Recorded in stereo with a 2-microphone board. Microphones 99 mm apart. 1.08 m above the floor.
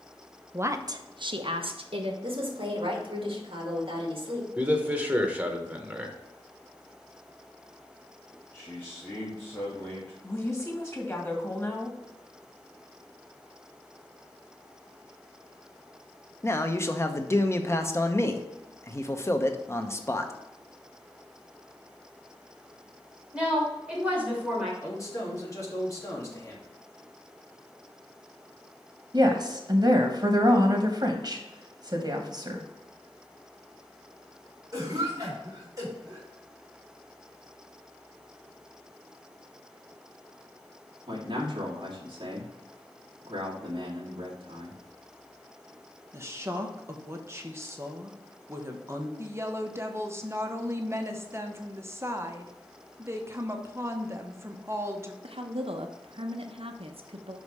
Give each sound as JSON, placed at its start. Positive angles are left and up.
{"t": 0.5, "sound": "a woman speaking", "side_deg": -20, "distance_m": 0.6}
{"t": 2.2, "sound": "a woman speaking", "side_deg": -60, "distance_m": 2.0}
{"t": 4.6, "sound": "a man speaking", "side_deg": -15, "distance_m": 0.9}
{"t": 8.5, "sound": "a man speaking", "side_deg": 20, "distance_m": 2.5}
{"t": 10.2, "sound": "a woman speaking", "side_deg": 25, "distance_m": 1.9}
{"t": 16.4, "sound": "a man speaking", "side_deg": 25, "distance_m": 0.8}
{"t": 23.3, "sound": "a woman speaking", "side_deg": -10, "distance_m": 3.0}
{"t": 24.8, "sound": "a man speaking", "side_deg": 35, "distance_m": 2.5}
{"t": 29.1, "sound": "a woman speaking", "side_deg": -45, "distance_m": 1.0}
{"t": 34.7, "sound": "a cough", "side_deg": -35, "distance_m": 3.0}
{"t": 41.1, "sound": "a man speaking", "side_deg": -50, "distance_m": 2.0}
{"t": 46.1, "sound": "a woman speaking", "side_deg": -25, "distance_m": 0.9}
{"t": 49.2, "sound": "a woman speaking", "side_deg": -25, "distance_m": 0.7}
{"t": 55.2, "sound": "a woman speaking", "side_deg": -75, "distance_m": 0.7}